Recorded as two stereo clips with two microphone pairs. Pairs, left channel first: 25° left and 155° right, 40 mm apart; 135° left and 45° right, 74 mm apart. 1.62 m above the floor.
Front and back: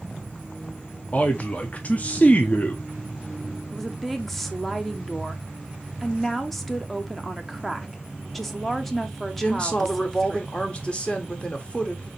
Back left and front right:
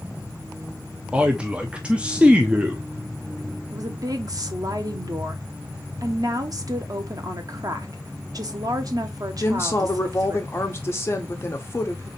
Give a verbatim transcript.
I'd like to see him. It was a big sliding door, and now stood open on a crack, just large enough for a Jim child. Jim saw the revolving arms descend within a foot of him.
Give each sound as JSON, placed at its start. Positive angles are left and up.
{"t": 1.1, "sound": "a man speaking", "azimuth_deg": 25, "distance_m": 0.6}
{"t": 3.7, "sound": "a woman speaking", "azimuth_deg": -65, "distance_m": 0.8}
{"t": 9.4, "sound": "a woman speaking", "azimuth_deg": 85, "distance_m": 1.0}